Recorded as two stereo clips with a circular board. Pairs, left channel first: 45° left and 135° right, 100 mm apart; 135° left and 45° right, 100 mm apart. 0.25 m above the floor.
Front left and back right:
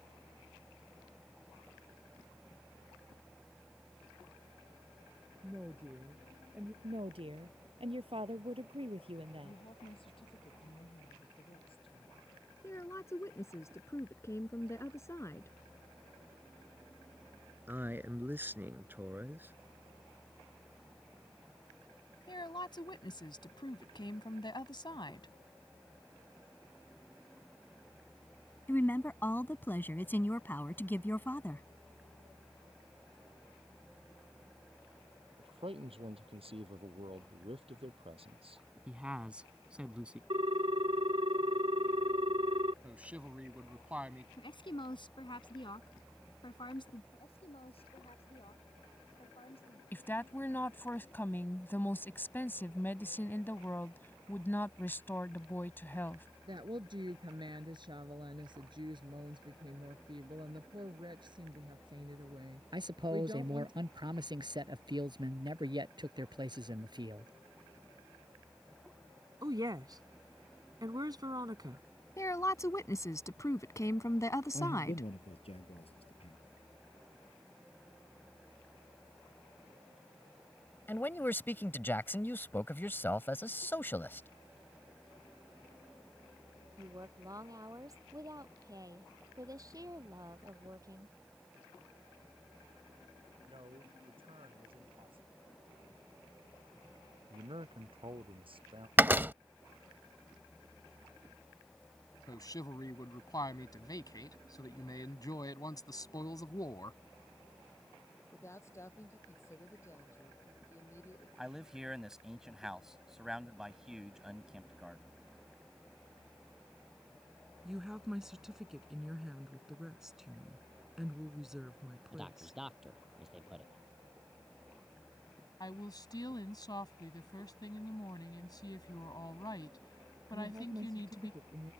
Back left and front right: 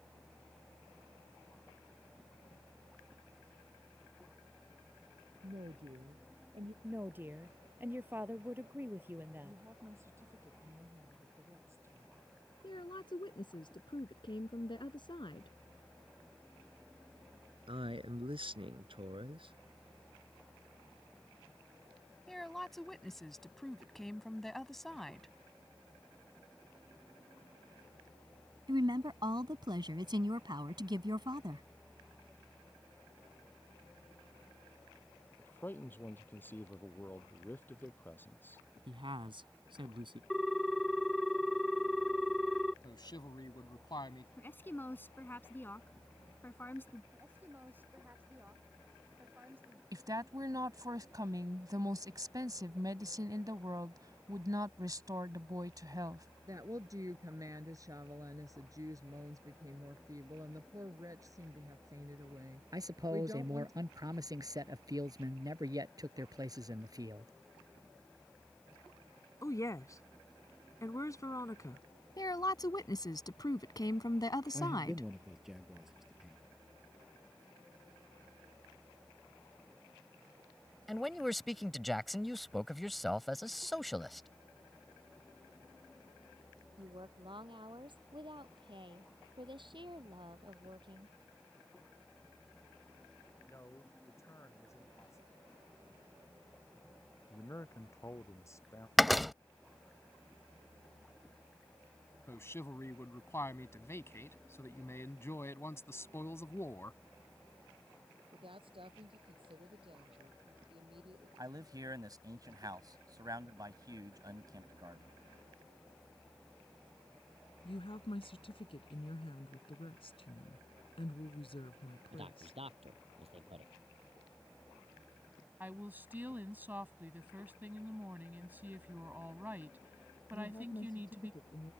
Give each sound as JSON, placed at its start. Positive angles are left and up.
{"t": 5.4, "sound": "a woman speaking", "azimuth_deg": -60}
{"t": 6.8, "sound": "a woman speaking", "azimuth_deg": -115}
{"t": 9.4, "sound": "a woman speaking", "azimuth_deg": 20}
{"t": 12.6, "sound": "a woman speaking", "azimuth_deg": 105}
{"t": 17.7, "sound": "a man speaking", "azimuth_deg": -65}
{"t": 22.3, "sound": "a woman speaking", "azimuth_deg": 50}
{"t": 28.7, "sound": "a woman speaking", "azimuth_deg": -20}
{"t": 35.4, "sound": "a man speaking", "azimuth_deg": -155}
{"t": 38.9, "sound": "a man speaking", "azimuth_deg": -60}
{"t": 40.3, "sound": "a ringtone", "azimuth_deg": -140}
{"t": 42.8, "sound": "a man speaking", "azimuth_deg": 155}
{"t": 44.4, "sound": "a woman speaking", "azimuth_deg": 70}
{"t": 47.1, "sound": "a woman speaking", "azimuth_deg": 25}
{"t": 49.9, "sound": "a woman speaking", "azimuth_deg": -15}
{"t": 56.5, "sound": "a woman speaking", "azimuth_deg": -100}
{"t": 62.7, "sound": "a man speaking", "azimuth_deg": -95}
{"t": 69.4, "sound": "a woman speaking", "azimuth_deg": -175}
{"t": 72.2, "sound": "a woman speaking", "azimuth_deg": 95}
{"t": 74.5, "sound": "a man speaking", "azimuth_deg": 40}
{"t": 80.9, "sound": "a man speaking", "azimuth_deg": 45}
{"t": 86.8, "sound": "a woman speaking", "azimuth_deg": -80}
{"t": 93.5, "sound": "a man speaking", "azimuth_deg": -165}
{"t": 97.3, "sound": "a man speaking", "azimuth_deg": -165}
{"t": 99.0, "sound": "a door slam", "azimuth_deg": -135}
{"t": 102.3, "sound": "a man speaking", "azimuth_deg": 80}
{"t": 108.3, "sound": "a woman speaking", "azimuth_deg": -15}
{"t": 111.4, "sound": "a man speaking", "azimuth_deg": -55}
{"t": 117.7, "sound": "a woman speaking", "azimuth_deg": 140}
{"t": 122.1, "sound": "a man speaking", "azimuth_deg": -50}
{"t": 125.6, "sound": "a woman speaking", "azimuth_deg": 20}
{"t": 130.3, "sound": "a woman speaking", "azimuth_deg": 175}